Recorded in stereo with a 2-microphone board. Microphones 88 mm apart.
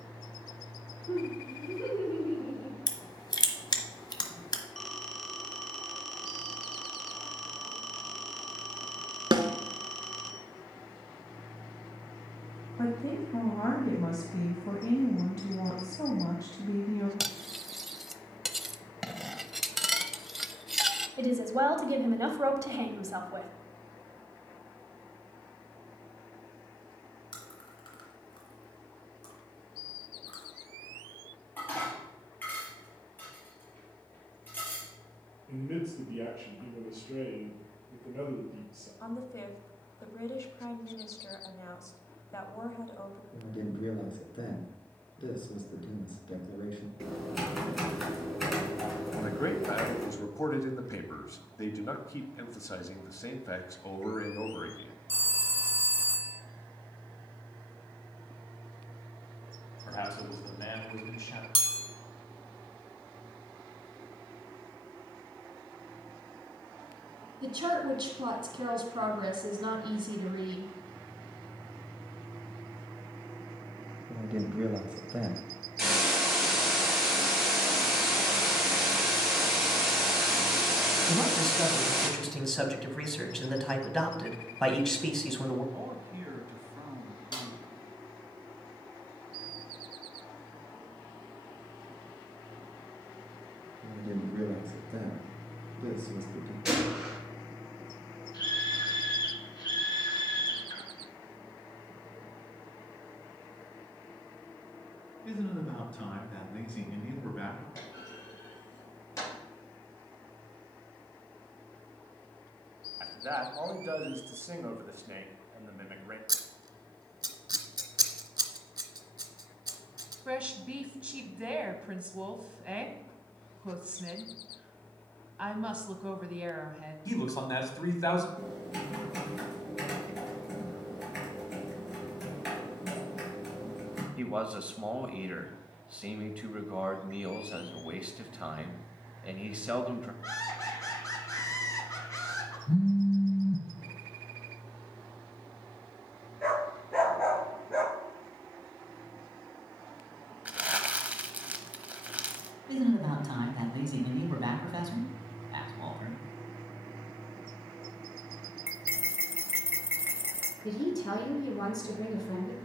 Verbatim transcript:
But think how hard it must be for anyone to want so much to be healed. It is as well to give him enough rope to hang himself with. In the midst of the action, he went astray with another deep sigh. On the fifth, the British Prime Minister announced that war had opened. I didn't realize it then. This was the Dumas Declaration. When a great fact is reported in the papers, they do not keep emphasizing the same facts over and over again. Perhaps it was the man who was in shadow. The chart which plots Carol's progress is not easy to read. I didn't realize it then. You might discover an interesting subject of research in the type adopted by each species when the world. All appear to frown. I didn't realize it then. This was the Isn't it about time that lazy Indians were back? After that, all he does is to sing over the snake and the mimic rape. Fresh beef cheap there, Prince Wolf, eh? Quoth Smid. I must look over the arrowhead. He looks on that three thousand. He was a small eater, seeming to regard meals as a waste of time, and he seldom drank. Isn't it about time that lazy and Mindy were back, Professor? Asked Walter. Did he tell you he wants to bring a friend with him?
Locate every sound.
1.1 s laughter: 55° left (ahead or behind), 4 m; by 2.8 s 25° left (ahead or behind), 3.5 m
2.9 s crushing: 50° left (ahead or behind), 1.2 m
4.8 s a phone ringing: 5° left (ahead or behind), 0.8 m
9.3 s a snare drum: 55° right (ahead or behind), 0.9 m
12.8 s a woman speaking: 45° left (ahead or behind), 1.4 m
17.2 s cutlery clinking: centre (ahead or behind), 0.6 m
21.2 s a woman speaking: 35° right (ahead or behind), 1.2 m
27.3 s chewing: 55° left (ahead or behind), 2.5 m
31.6 s dishes clattering: 20° left (ahead or behind), 3.5 m
35.5 s a man speaking: 5° right (ahead or behind), 4.5 m
39.0 s a woman speaking: 35° left (ahead or behind), 1.3 m
43.3 s a man speaking: 60° left (ahead or behind), 3.5 m
47.0 s typing on a keyboard: centre (ahead or behind), 3.5 m
49.1 s a man speaking: 35° left (ahead or behind), 1.1 m
55.1 s a phone ringing: 25° right (ahead or behind), 0.5 m
59.9 s a man speaking: 40° left (ahead or behind), 2 m
61.5 s a chime: 60° left (ahead or behind), 2.5 m
67.4 s a woman speaking: 55° right (ahead or behind), 2 m
74.1 s a man speaking: 15° right (ahead or behind), 0.9 m
75.8 s a hiss: 5° right (ahead or behind), 5 m
81.1 s a man speaking: 5° left (ahead or behind), 2.0 m
85.7 s a man speaking: 25° right (ahead or behind), 2.0 m
87.3 s a snare drum: 55° left (ahead or behind), 3 m
93.8 s a man speaking: 25° right (ahead or behind), 3.5 m
96.7 s a gunshot: 5° right (ahead or behind), 5 m
98.3 s a scream: 50° left (ahead or behind), 3 m
105.2 s a man speaking: 15° left (ahead or behind), 3.5 m
107.8 s a clunk: 35° left (ahead or behind), 5.5 m
113.0 s a man speaking: 30° right (ahead or behind), 1.3 m
116.3 s scissors: 50° right (ahead or behind), 1.0 m
120.2 s a woman speaking: 15° right (ahead or behind), 1.6 m
127.0 s a man speaking: 40° left (ahead or behind), 1.6 m
128.4 s typing on a keyboard: 5° right (ahead or behind), 5 m
134.2 s a man speaking: 15° right (ahead or behind), 1.2 m
140.2 s laughter: 35° left (ahead or behind), 2.5 m
142.7 s a phone buzzing: 50° left (ahead or behind), 0.7 m
146.4 s a dog barking: 5° left (ahead or behind), 1.9 m
150.4 s crumpling: 15° right (ahead or behind), 0.7 m
152.7 s a man speaking: 50° right (ahead or behind), 1.9 m
158.7 s cutlery clinking: 25° right (ahead or behind), 0.6 m
160.6 s a woman speaking: 45° left (ahead or behind), 3 m